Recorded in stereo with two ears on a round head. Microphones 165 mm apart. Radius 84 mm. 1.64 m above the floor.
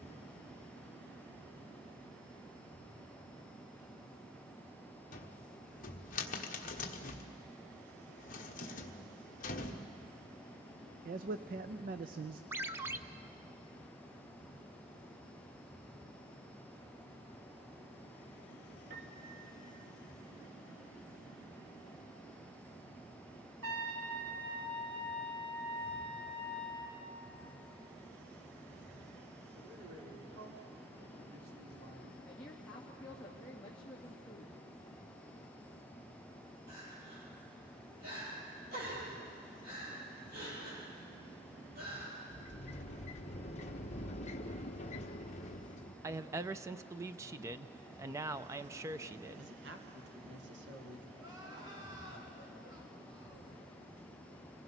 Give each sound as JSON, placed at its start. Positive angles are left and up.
{"t": 5.1, "sound": "a cupboard door", "side_deg": 45, "distance_m": 1.3}
{"t": 11.1, "sound": "a man speaking", "side_deg": -45, "distance_m": 0.5}
{"t": 12.5, "sound": "a ringtone", "side_deg": -10, "distance_m": 0.7}
{"t": 18.9, "sound": "a piano", "side_deg": -65, "distance_m": 3.0}
{"t": 23.6, "sound": "a trumpet", "side_deg": -70, "distance_m": 3.0}
{"t": 29.6, "sound": "a man speaking", "side_deg": -80, "distance_m": 5.0}
{"t": 32.2, "sound": "a woman speaking", "side_deg": 5, "distance_m": 2.5}
{"t": 36.7, "sound": "crying", "side_deg": -50, "distance_m": 9.0}
{"t": 42.3, "sound": "a sliding door", "side_deg": 40, "distance_m": 1.0}
{"t": 46.0, "sound": "a woman speaking", "side_deg": -15, "distance_m": 0.5}
{"t": 49.4, "sound": "a woman speaking", "side_deg": -65, "distance_m": 2.0}
{"t": 51.1, "sound": "crying", "side_deg": -20, "distance_m": 4.5}